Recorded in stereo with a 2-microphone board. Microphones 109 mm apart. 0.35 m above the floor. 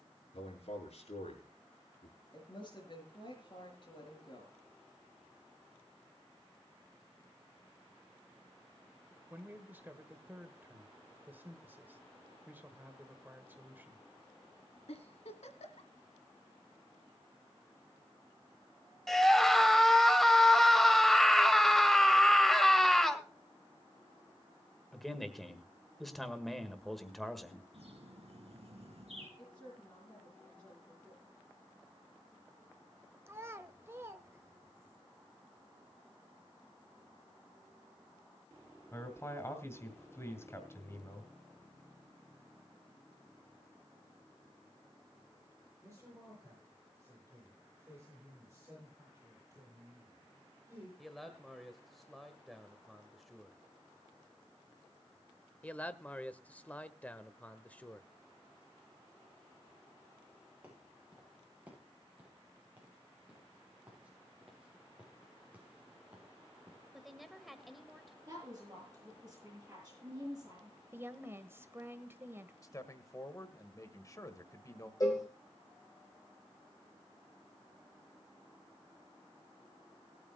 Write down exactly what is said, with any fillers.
Telling Father's story. It must have been quite hard to let him go. When we have discovered the third term, the synthesis, we shall have the required solution. Again they came, this time a man opposing Tarzan. My reply obviously pleased Captain Nemo. Mister Walker, said Peter, facing him with sudden accurate demeanor. He allowed Marius to slide down upon the shore. He allowed Marius to slide down upon the shore. But they never had any more time. That was locked with the spring catch from the inside. The young man sprang to the entrance, stepping forward and making sure there could be no...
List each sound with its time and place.
0.3 s a man speaking: 75° left (ahead or behind), 5 m
2.3 s a woman speaking: 45° left (ahead or behind), 6 m
9.3 s a man speaking: 15° right (ahead or behind), 1.6 m
14.9 s a giggle: 75° left (ahead or behind), 1.3 m
19.1 s a scream: centre (ahead or behind), 1.8 m
24.9 s a man speaking: centre (ahead or behind), 1.6 m
27.7 s a bird: 65° right (ahead or behind), 3.5 m
29.4 s a woman speaking: 15° left (ahead or behind), 8.5 m
33.3 s a child speaking: 25° right (ahead or behind), 0.9 m
38.9 s a man speaking: 25° left (ahead or behind), 2 m
45.8 s a man speaking: 20° right (ahead or behind), 10 m
51.0 s a man speaking: centre (ahead or behind), 1.2 m
55.6 s a man speaking: 15° left (ahead or behind), 0.9 m
60.6 s footsteps: 15° right (ahead or behind), 8.5 m; by 66.8 s 10° right (ahead or behind), 4.5 m
66.9 s a woman speaking: centre (ahead or behind), 1.4 m
68.3 s a woman speaking: 25° right (ahead or behind), 7.5 m
70.9 s a woman speaking: 20° right (ahead or behind), 1.2 m
72.6 s a man speaking: 30° left (ahead or behind), 1.4 m
75.0 s a cowbell: 35° left (ahead or behind), 2.5 m